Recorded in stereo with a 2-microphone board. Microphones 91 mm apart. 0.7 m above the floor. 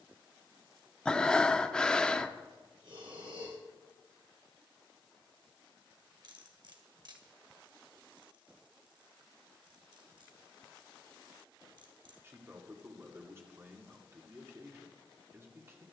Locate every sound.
1.1 s breathing: 10° left (ahead or behind), 0.6 m
2.8 s breathing: 60° right (ahead or behind), 4.5 m
6.2 s cutlery clinking: 55° right (ahead or behind), 1.8 m
12.2 s a man speaking: 25° right (ahead or behind), 2 m